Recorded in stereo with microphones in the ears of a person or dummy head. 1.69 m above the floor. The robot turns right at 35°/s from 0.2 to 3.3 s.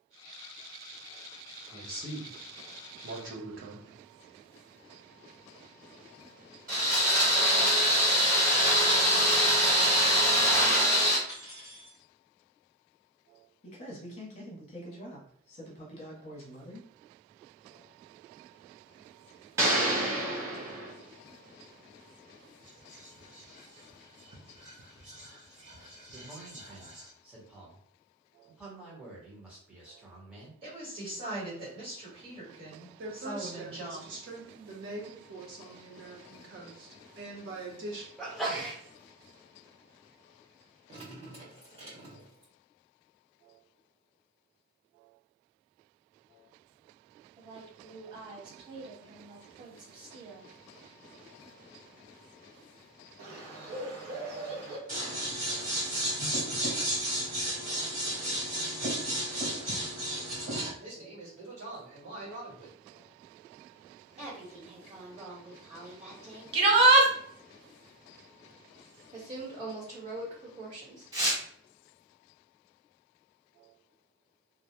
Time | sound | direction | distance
1.7 | a man speaking | 160° right | 0.8 m
6.7 | sawing | 20° right (ahead or behind) | 1.1 m
11.3 | cutlery clinking | 25° left (ahead or behind) | 1.2 m
13.6 | a man speaking | 40° left (ahead or behind) | 0.8 m
19.6 | a gunshot | 20° right (ahead or behind) | 0.6 m
22.6 | whispering | 40° right (ahead or behind) | 0.6 m
26.1 | a man speaking | 5° right (ahead or behind) | 0.9 m
30.6 | a woman speaking | 30° right (ahead or behind) | 1.4 m
33.0 | a woman speaking | 75° right (ahead or behind) | 1.0 m
38.2 | a sneeze | centre (ahead or behind) | 0.8 m
40.9 | dripping | 25° right (ahead or behind) | 1.1 m
47.4 | a woman speaking | 30° right (ahead or behind) | 0.8 m
53.2 | a bird | 55° right (ahead or behind) | 0.9 m
54.9 | scissors | 35° right (ahead or behind) | 1.8 m
60.8 | a man speaking | 80° right | 1.3 m
64.2 | a woman speaking | 35° right (ahead or behind) | 1.3 m
66.5 | a shout | 40° right (ahead or behind) | 0.8 m
69.1 | a woman speaking | 40° right (ahead or behind) | 1.3 m
71.1 | tearing paper | 15° right (ahead or behind) | 0.8 m